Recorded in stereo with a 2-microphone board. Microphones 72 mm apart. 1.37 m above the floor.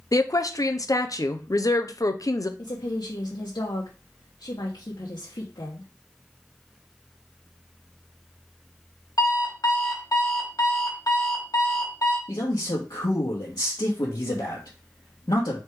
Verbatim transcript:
The equestrian statue, reserved for kings of... It's a pity she isn't his dog. She might keep at his feet then. He's always so cool and stiff when he's about. Not a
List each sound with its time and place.
0.1 s a woman speaking: 50° left (ahead or behind), 0.5 m
2.6 s a woman speaking: 80° left, 1.1 m
9.2 s an alarm clock: 55° left (ahead or behind), 1.7 m
12.3 s a man speaking: 75° left (ahead or behind), 1.2 m